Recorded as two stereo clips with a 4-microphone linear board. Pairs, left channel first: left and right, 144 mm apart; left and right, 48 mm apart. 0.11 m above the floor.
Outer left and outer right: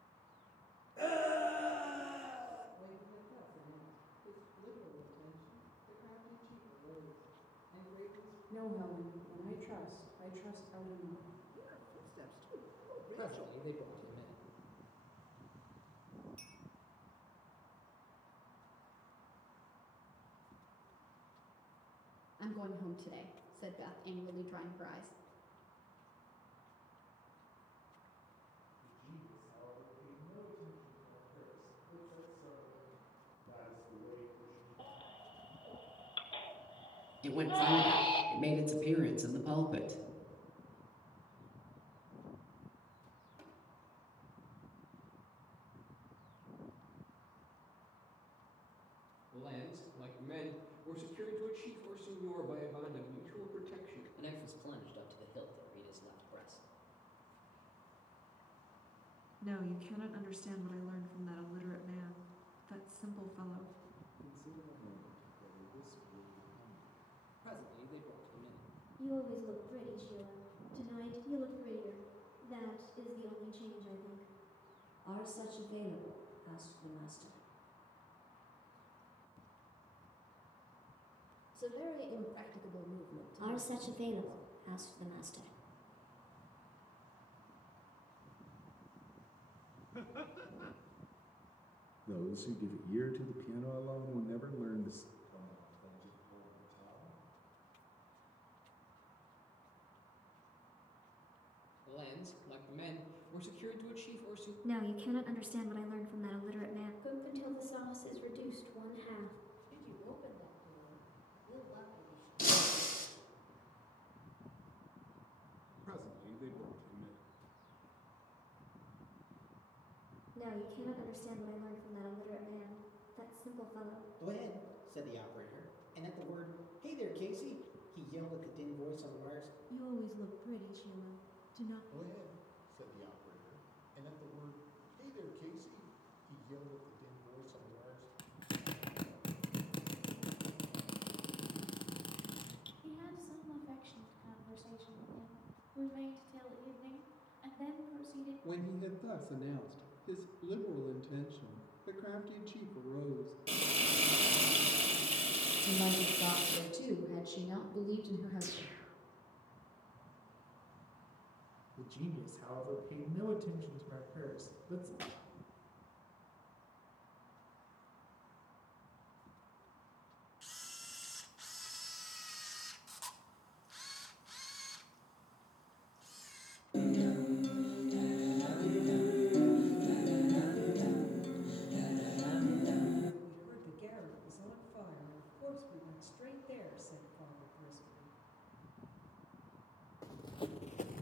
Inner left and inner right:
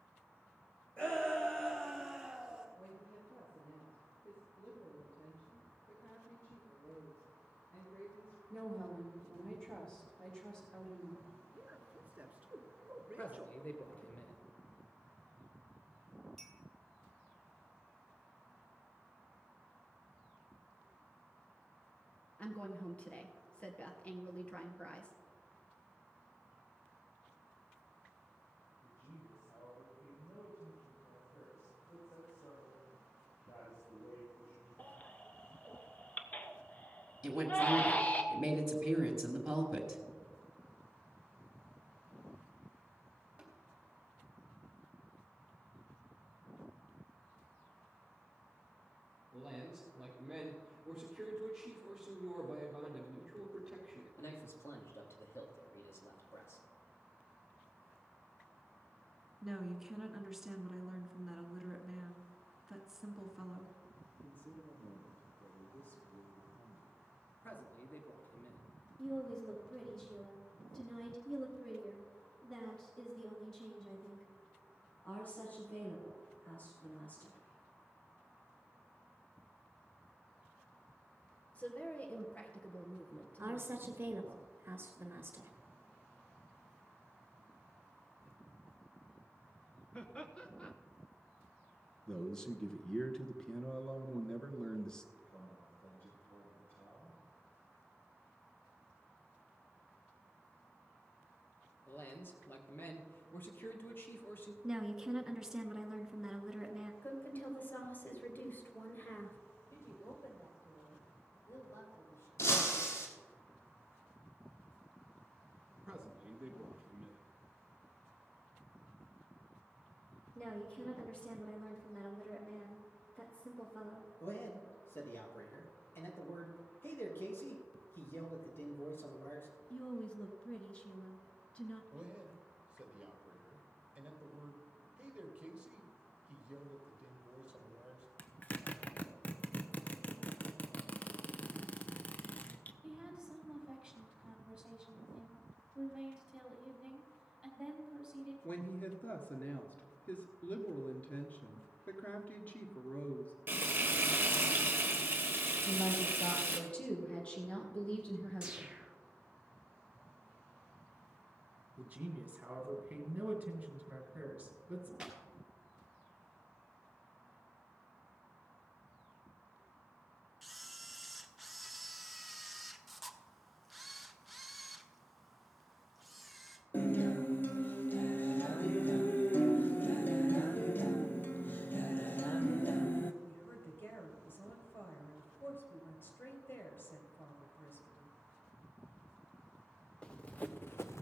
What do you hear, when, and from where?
1.0 s a shout: 25° left (ahead or behind), 3.5 m; by 2.7 s 10° right (ahead or behind), 3.5 m
2.8 s a woman speaking: 55° left (ahead or behind), 5.5 m
8.5 s a woman speaking: 15° left (ahead or behind), 5 m
11.5 s a man speaking: 30° right (ahead or behind), 1.3 m
13.2 s a man speaking: 35° left (ahead or behind), 1.5 m
16.4 s a clink: 10° left (ahead or behind), 2 m
22.4 s a woman speaking: 30° left (ahead or behind), 1.9 m
28.8 s a man speaking: 80° left, 5.5 m
34.8 s a baby crying: 35° left (ahead or behind), 1.0 m
37.2 s a woman speaking: 10° right (ahead or behind), 1.9 m
43.4 s tapping: 20° right (ahead or behind), 2.5 m
49.3 s a man speaking: 5° right (ahead or behind), 3.5 m
54.2 s a man speaking: 65° left (ahead or behind), 3 m
59.4 s a woman speaking: 5° right (ahead or behind), 1.3 m
64.2 s a man speaking: 40° left (ahead or behind), 3 m
67.4 s a man speaking: 40° left (ahead or behind), 1.7 m
69.0 s a woman speaking: 10° left (ahead or behind), 4.5 m
75.0 s a woman speaking: 35° left (ahead or behind), 6 m
81.5 s a woman speaking: 35° left (ahead or behind), 2 m
83.4 s a woman speaking: 40° right (ahead or behind), 1.4 m
89.9 s laughter: 20° left (ahead or behind), 1.3 m
92.1 s a man speaking: 15° left (ahead or behind), 1.1 m
95.1 s a man speaking: 45° left (ahead or behind), 5 m
101.9 s a man speaking: 50° left (ahead or behind), 2.5 m
104.6 s a woman speaking: 10° right (ahead or behind), 1.4 m
107.0 s a woman speaking: 45° left (ahead or behind), 2.5 m
109.7 s a woman speaking: 70° left (ahead or behind), 4 m
112.4 s breaking glass: 70° left (ahead or behind), 2 m
115.9 s a man speaking: 20° right (ahead or behind), 1.1 m
120.3 s a woman speaking: 25° left (ahead or behind), 5.5 m
124.2 s a man speaking: 55° left (ahead or behind), 3.5 m
129.7 s a woman speaking: 25° left (ahead or behind), 1.3 m
131.9 s a man speaking: 20° right (ahead or behind), 2.5 m
138.2 s a zipper: 35° left (ahead or behind), 0.6 m
142.8 s a woman speaking: 10° right (ahead or behind), 4 m
148.4 s a woman speaking: 35° left (ahead or behind), 1.5 m
153.5 s frying: 40° right (ahead or behind), 1.4 m
155.6 s a woman speaking: 25° left (ahead or behind), 3.5 m
158.4 s a whoosh: 20° right (ahead or behind), 1.5 m
161.8 s a man speaking: 30° right (ahead or behind), 2.5 m
165.0 s a clap: 15° right (ahead or behind), 2 m
170.4 s a camera shutter: centre (ahead or behind), 0.8 m
176.7 s a guitar: 40° left (ahead or behind), 0.7 m
183.2 s a woman speaking: 50° left (ahead or behind), 2.5 m
190.0 s running footsteps: 20° left (ahead or behind), 1.0 m; by 191.0 s 75° left (ahead or behind), 0.6 m